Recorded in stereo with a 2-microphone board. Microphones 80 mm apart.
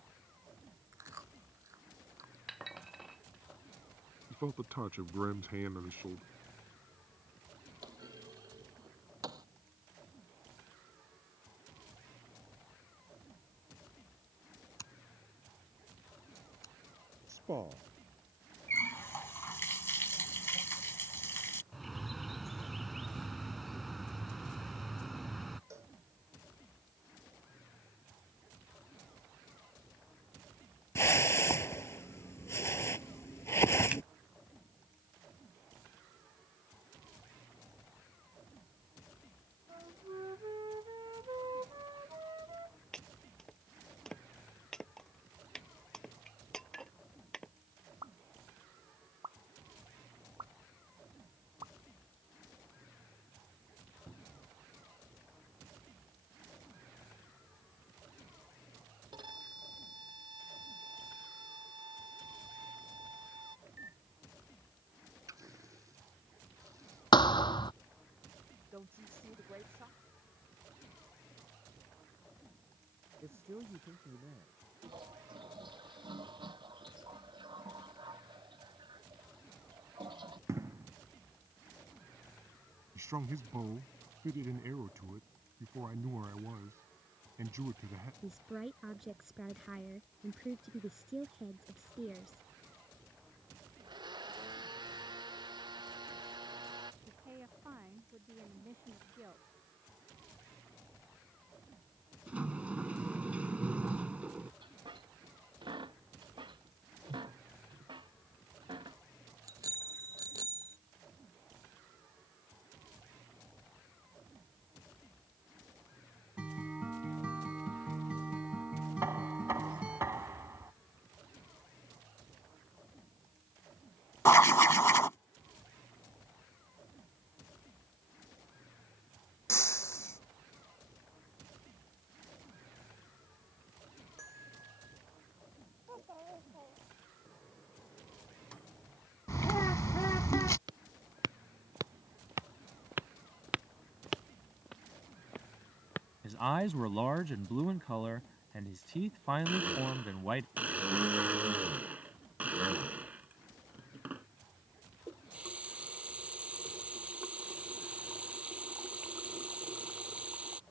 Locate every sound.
0.9 s chewing: 40° right (ahead or behind)
2.5 s dishes clattering: centre (ahead or behind)
4.3 s a man speaking: 25° right (ahead or behind)
7.8 s a clunk: 55° right (ahead or behind)
14.8 s scissors: 45° left (ahead or behind)
17.3 s a man speaking: 40° right (ahead or behind)
18.7 s a running tap: 30° left (ahead or behind)
21.7 s a bird: centre (ahead or behind)
25.7 s a cowbell: 35° right (ahead or behind)
30.9 s a whoosh: 35° left (ahead or behind)
33.9 s a finger snap: 20° right (ahead or behind)
39.7 s a flute: 75° right (ahead or behind)
42.9 s chopping: 10° left (ahead or behind)
48.0 s a pop: 70° right (ahead or behind)
54.1 s a cupboard door: 25° left (ahead or behind)
59.1 s a violin: 70° right (ahead or behind)
63.7 s a microwave: 30° right (ahead or behind)
65.3 s a running tap: 45° right (ahead or behind)
67.1 s a thud: 75° left (ahead or behind)
68.7 s a woman speaking: 30° right (ahead or behind)
73.2 s a man speaking: 30° right (ahead or behind)
74.8 s a toilet flushing: 80° right
80.5 s an explosion: 40° right (ahead or behind)
83.0 s a man speaking: 40° right (ahead or behind)
88.2 s a woman speaking: 5° right (ahead or behind)
93.8 s a blender: 65° right (ahead or behind)
97.0 s a woman speaking: 30° right (ahead or behind)
102.3 s a sliding door: 15° right (ahead or behind)
104.6 s a squeak: 80° right
109.4 s a bicycle bell: 45° right (ahead or behind)
116.4 s a guitar: 15° right (ahead or behind)
119.0 s knocking: 35° right (ahead or behind)
124.2 s writing: 35° left (ahead or behind)
129.5 s breaking glass: 35° left (ahead or behind)
134.2 s a bell: 40° right (ahead or behind)
135.9 s a child speaking: 25° right (ahead or behind)
137.2 s a microwave: 15° left (ahead or behind)
139.3 s a bird: 40° left (ahead or behind)
140.7 s footsteps: 60° right (ahead or behind); by 146.1 s 25° left (ahead or behind)
146.2 s a man speaking: 5° right (ahead or behind)
149.4 s a blender: 20° right (ahead or behind)
155.1 s a running tap: 15° right (ahead or behind)